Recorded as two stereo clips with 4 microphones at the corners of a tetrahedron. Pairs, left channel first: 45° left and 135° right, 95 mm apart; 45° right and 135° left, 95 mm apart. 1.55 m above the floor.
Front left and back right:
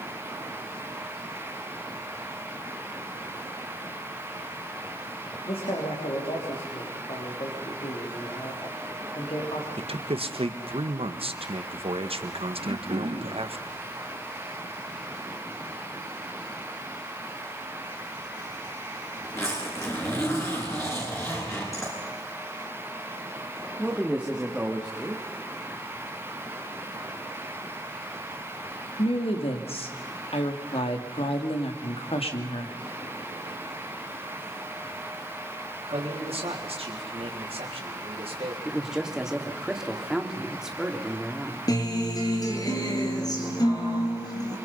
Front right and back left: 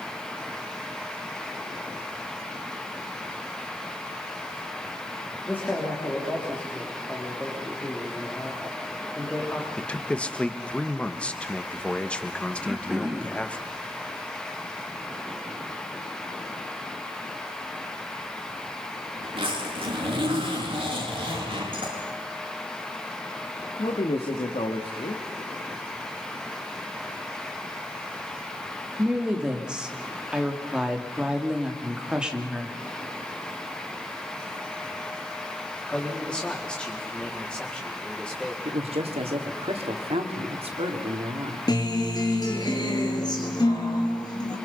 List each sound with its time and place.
5.5 s a man speaking: 30° left, 3.5 m
9.8 s a man speaking: 120° right, 1.5 m
12.6 s throat clearing: 140° right, 2.5 m
19.2 s a zipper: 105° left, 9 m
23.8 s a man speaking: 55° right, 2.5 m
29.0 s a woman speaking: 55° left, 2.5 m
35.9 s a man speaking: 125° right, 4 m
38.6 s a man speaking: 140° left, 3 m
41.7 s a guitar: straight ahead, 4 m